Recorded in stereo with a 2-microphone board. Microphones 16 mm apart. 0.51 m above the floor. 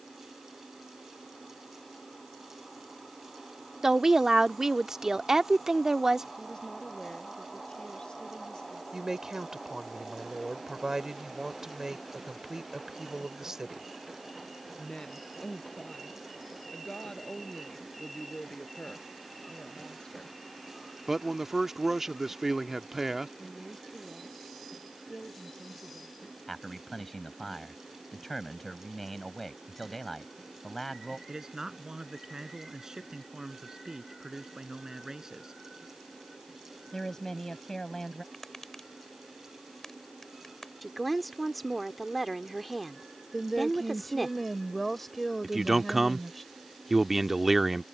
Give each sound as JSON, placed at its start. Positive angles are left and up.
{"t": 3.8, "sound": "a woman speaking", "side_deg": -40}
{"t": 6.4, "sound": "a woman speaking", "side_deg": 85}
{"t": 8.9, "sound": "a woman speaking", "side_deg": -40}
{"t": 14.8, "sound": "a woman speaking", "side_deg": 80}
{"t": 21.1, "sound": "a man speaking", "side_deg": -25}
{"t": 23.4, "sound": "a woman speaking", "side_deg": 45}
{"t": 26.5, "sound": "a man speaking", "side_deg": 15}
{"t": 31.3, "sound": "a man speaking", "side_deg": -40}
{"t": 36.9, "sound": "a woman speaking", "side_deg": 35}
{"t": 38.3, "sound": "tapping", "side_deg": 25}
{"t": 40.8, "sound": "a woman speaking", "side_deg": 0}
{"t": 43.3, "sound": "a woman speaking", "side_deg": 15}
{"t": 45.4, "sound": "a man speaking", "side_deg": -20}